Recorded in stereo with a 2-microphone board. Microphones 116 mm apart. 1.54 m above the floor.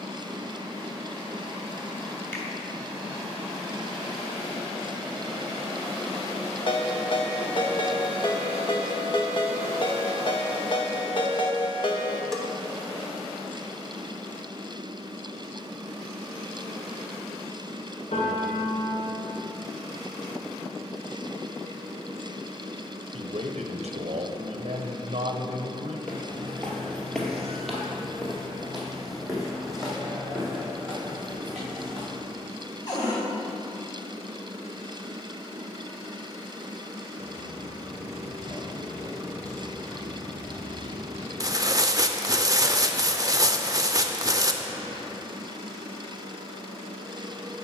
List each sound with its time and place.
2.3 s a finger snap: 20° left (ahead or behind), 2 m
6.7 s a ringtone: 45° left (ahead or behind), 0.9 m
12.3 s a bell: 5° left (ahead or behind), 1.0 m
18.1 s a piano: 75° left (ahead or behind), 3.5 m
23.1 s a man speaking: 70° right (ahead or behind), 0.8 m
26.1 s footsteps: 5° left (ahead or behind), 1.6 m; by 32.1 s 5° right (ahead or behind), 6 m
32.9 s a cupboard door: 40° left (ahead or behind), 2.5 m
37.2 s footsteps: 25° left (ahead or behind), 1.7 m; by 41.3 s 10° left (ahead or behind), 2.5 m
41.4 s tearing paper: 30° right (ahead or behind), 0.6 m